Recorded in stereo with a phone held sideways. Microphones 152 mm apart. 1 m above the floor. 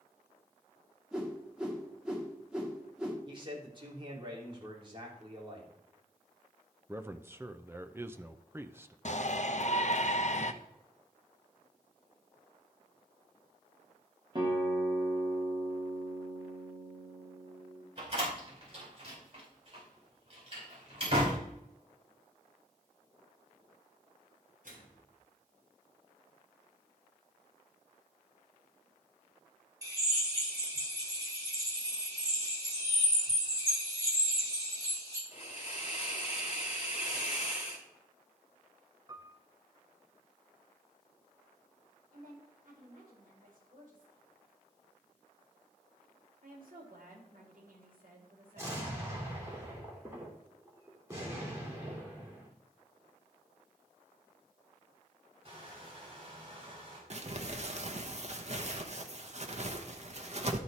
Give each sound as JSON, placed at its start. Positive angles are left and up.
{"t": 1.1, "sound": "a whoosh", "side_deg": -5, "distance_m": 1.9}
{"t": 3.3, "sound": "a man speaking", "side_deg": -30, "distance_m": 3.5}
{"t": 6.9, "sound": "a man speaking", "side_deg": -15, "distance_m": 0.6}
{"t": 9.1, "sound": "a shout", "side_deg": 55, "distance_m": 0.8}
{"t": 14.3, "sound": "a guitar", "side_deg": -35, "distance_m": 2.5}
{"t": 18.0, "sound": "a door slam", "side_deg": -40, "distance_m": 4.5}
{"t": 24.6, "sound": "a microwave", "side_deg": -60, "distance_m": 3.0}
{"t": 29.8, "sound": "a drill", "side_deg": -20, "distance_m": 3.0}
{"t": 35.3, "sound": "a hiss", "side_deg": 45, "distance_m": 2.5}
{"t": 39.1, "sound": "a piano", "side_deg": -25, "distance_m": 0.8}
{"t": 42.1, "sound": "a woman speaking", "side_deg": -65, "distance_m": 4.5}
{"t": 46.4, "sound": "a woman speaking", "side_deg": -70, "distance_m": 3.0}
{"t": 48.6, "sound": "an explosion", "side_deg": -20, "distance_m": 3.0}
{"t": 55.5, "sound": "crushing", "side_deg": -40, "distance_m": 4.5}
{"t": 57.1, "sound": "crumpling", "side_deg": -50, "distance_m": 0.9}